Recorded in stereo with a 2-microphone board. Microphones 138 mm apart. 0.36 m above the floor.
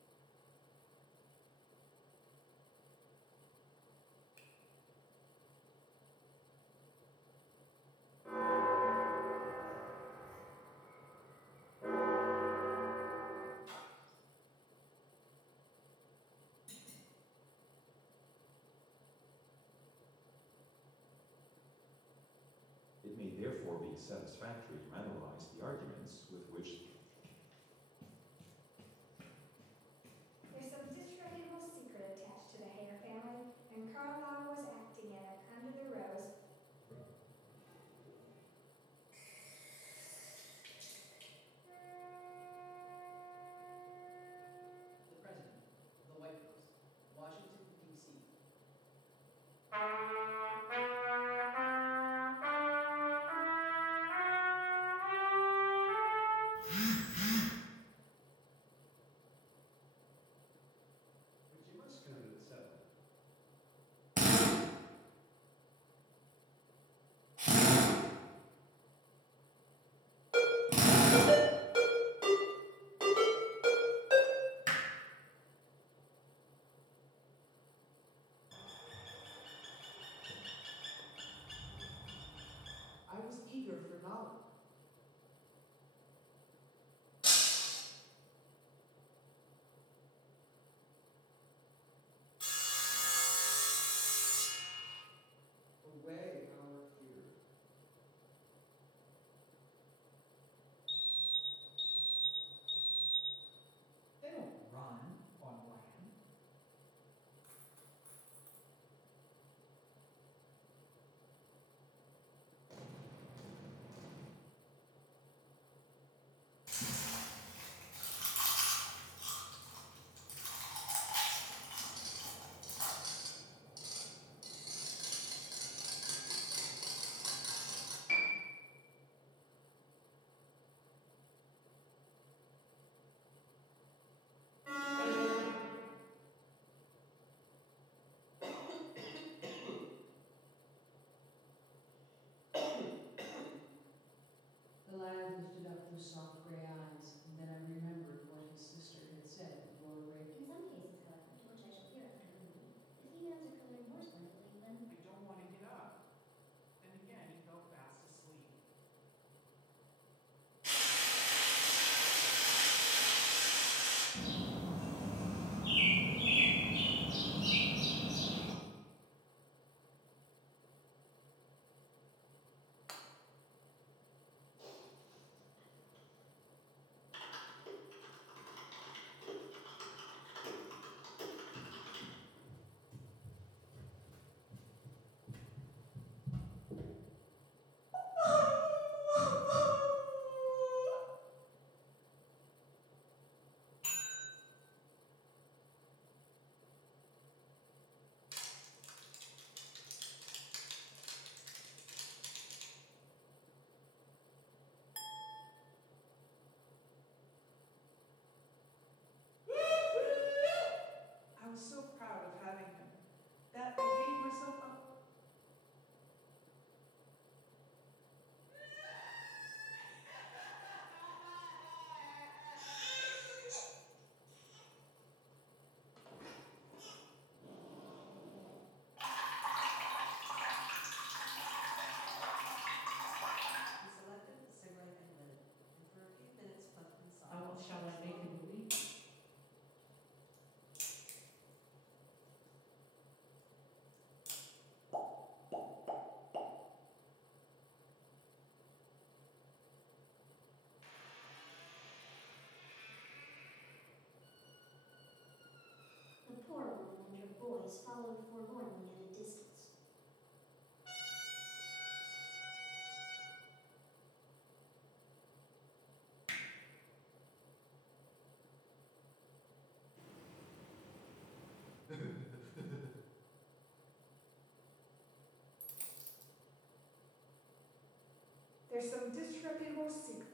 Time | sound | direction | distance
4.4 | a finger snap | 20° right (ahead or behind) | 0.6 m
8.2 | a bell | 10° left (ahead or behind) | 0.8 m
13.7 | a splash | 35° right (ahead or behind) | 1.8 m
16.7 | a clunk | 5° left (ahead or behind) | 1.3 m
23.0 | a man speaking | 25° right (ahead or behind) | 0.9 m
26.9 | running footsteps | 75° right (ahead or behind) | 1.1 m
30.5 | a woman speaking | 50° right (ahead or behind) | 1.4 m
36.7 | a toilet flushing | 25° left (ahead or behind) | 0.9 m
39.1 | a running tap | 15° left (ahead or behind) | 1.5 m
41.6 | a flute | 80° right | 1.5 m
45.0 | a man speaking | 5° left (ahead or behind) | 1.0 m
49.7 | a trumpet | 20° right (ahead or behind) | 1.8 m
56.5 | a phone buzzing | 55° left (ahead or behind) | 0.7 m
61.5 | a man speaking | 25° right (ahead or behind) | 1.2 m
64.2 | a drill | 70° right (ahead or behind) | 0.7 m
70.3 | a ringtone | 40° right (ahead or behind) | 1.9 m
74.7 | hammering | 70° right (ahead or behind) | 0.7 m
78.5 | a bird | 5° right (ahead or behind) | 0.6 m
83.1 | a woman speaking | 25° right (ahead or behind) | 1.0 m
87.2 | breaking glass | 35° left (ahead or behind) | 0.6 m
92.4 | sawing | 35° left (ahead or behind) | 0.7 m
95.8 | a woman speaking | 20° right (ahead or behind) | 1.4 m
100.9 | a fire alarm | centre (ahead or behind) | 1.9 m
104.2 | a woman speaking | 50° left (ahead or behind) | 1.8 m
107.4 | a dropped coin | 20° right (ahead or behind) | 0.7 m
112.7 | an explosion | 25° right (ahead or behind) | 0.5 m
116.7 | chewing | 30° left (ahead or behind) | 1.5 m
122.0 | a clink | 30° right (ahead or behind) | 0.5 m
128.1 | a piano | 55° left (ahead or behind) | 0.9 m
134.7 | an alarm | 10° right (ahead or behind) | 0.7 m
138.4 | a cough | 20° right (ahead or behind) | 1.0 m
144.9 | a woman speaking | 35° left (ahead or behind) | 2.0 m
150.3 | a woman speaking | 40° left (ahead or behind) | 1.7 m
154.9 | a woman speaking | 15° left (ahead or behind) | 1.0 m
160.6 | frying | 70° right (ahead or behind) | 1.1 m
164.2 | a bird | 30° left (ahead or behind) | 1.0 m
172.9 | breaking glass | 5° left (ahead or behind) | 0.7 m
174.6 | typing on a keyboard | 45° left (ahead or behind) | 1.5 m
181.6 | a cupboard door | 35° right (ahead or behind) | 0.9 m
187.9 | crying | 35° left (ahead or behind) | 1.8 m
193.8 | a bell | 50° left (ahead or behind) | 1.0 m
198.3 | crushing | 40° right (ahead or behind) | 0.7 m
205.0 | a clink | 10° right (ahead or behind) | 0.5 m
209.5 | a scream | 20° left (ahead or behind) | 1.2 m
211.4 | a woman speaking | 20° left (ahead or behind) | 1.4 m
213.8 | a guitar | 5° right (ahead or behind) | 0.6 m
218.5 | crying | 80° right | 2.0 m
222.6 | a baby crying | 50° right (ahead or behind) | 1.5 m
226.0 | footsteps | centre (ahead or behind) | 0.8 m
227.3 | tape being pulled | 50° right (ahead or behind) | 1.9 m
229.0 | dripping | 10° left (ahead or behind) | 1.2 m
233.8 | a woman speaking | 20° right (ahead or behind) | 1.7 m
237.3 | a woman speaking | 40° left (ahead or behind) | 1.8 m
238.7 | a crack | 75° left (ahead or behind) | 1.0 m
244.9 | a pop | 55° right (ahead or behind) | 0.8 m
250.8 | a squeak | 50° left (ahead or behind) | 0.7 m
256.3 | a woman speaking | 25° left (ahead or behind) | 1.5 m
260.9 | a trumpet | 40° left (ahead or behind) | 1.1 m
266.3 | hammering | 40° right (ahead or behind) | 0.6 m
270.0 | a hiss | 60° left (ahead or behind) | 0.9 m
271.9 | laughter | centre (ahead or behind) | 0.8 m
275.6 | a dropped coin | 70° right (ahead or behind) | 0.6 m
278.7 | a woman speaking | 20° right (ahead or behind) | 0.9 m